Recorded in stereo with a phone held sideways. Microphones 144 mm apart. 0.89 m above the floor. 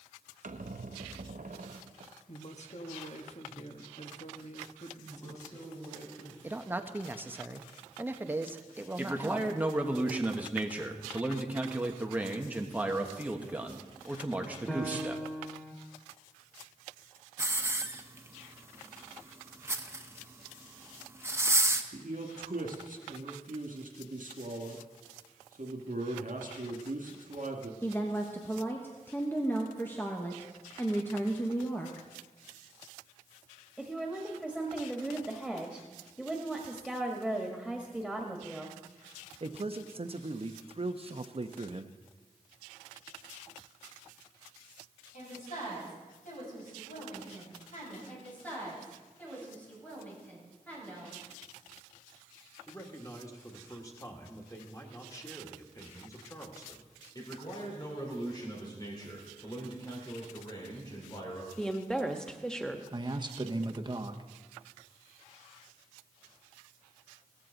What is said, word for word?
Must go away from here. It ought not to be necessary, and if it is, it will it not It required help. No revolution of his nature to learn to calculate the range and fire a field gun, or to march the goose step. The eel twists and refuses to be swallowed, so the bird has to reduce its livelihood. He then left a polite, tender note for Charlotte, and returned to New York. If you were looking for something at the root of the hedge, you wouldn't want to scour the road in a high-speed automobile. A pleasant sense of relief thrilled softly through him. And besides, there was Mister Wilmington. I know. And besides, there was Mister Wilmington. I know. He recognized for the first time that they might not share the opinions of Charleston. It required no revolution of his nature to learn to calculate the range and fire up. The embarrassed Fisher. I asked the name of the dog.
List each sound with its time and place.
0.4 s a squeak: 65° right (ahead or behind), 0.8 m
2.3 s a woman speaking: 55° left (ahead or behind), 1.4 m
5.0 s a woman speaking: 25° left (ahead or behind), 7 m
6.4 s a man speaking: 15° right (ahead or behind), 0.7 m
9.0 s a man speaking: 10° right (ahead or behind), 1.3 m
14.7 s a piano: centre (ahead or behind), 1.5 m
17.4 s a hiss: 20° right (ahead or behind), 0.8 m
21.9 s a man speaking: 65° right (ahead or behind), 2.0 m
27.8 s a woman speaking: 15° left (ahead or behind), 1.1 m
33.8 s a woman speaking: 5° left (ahead or behind), 1.5 m
39.4 s a man speaking: 40° right (ahead or behind), 0.8 m
45.1 s a woman speaking: 65° left (ahead or behind), 6 m
48.1 s a woman speaking: 10° left (ahead or behind), 5.5 m
52.7 s a man speaking: 25° left (ahead or behind), 1.7 m
57.1 s a man speaking: 30° left (ahead or behind), 3.5 m
61.6 s a woman speaking: 5° left (ahead or behind), 1.2 m
62.9 s a man speaking: 30° right (ahead or behind), 1.0 m